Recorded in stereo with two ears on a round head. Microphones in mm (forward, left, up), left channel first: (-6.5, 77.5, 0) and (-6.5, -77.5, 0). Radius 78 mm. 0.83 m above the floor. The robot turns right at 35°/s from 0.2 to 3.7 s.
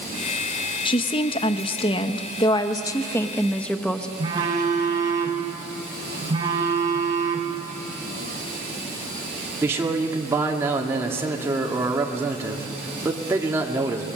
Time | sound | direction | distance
0.8 | a woman speaking | 65° left | 1.0 m
4.2 | a phone buzzing | 25° right (ahead or behind) | 3.5 m
9.6 | a man speaking | 15° right (ahead or behind) | 2.5 m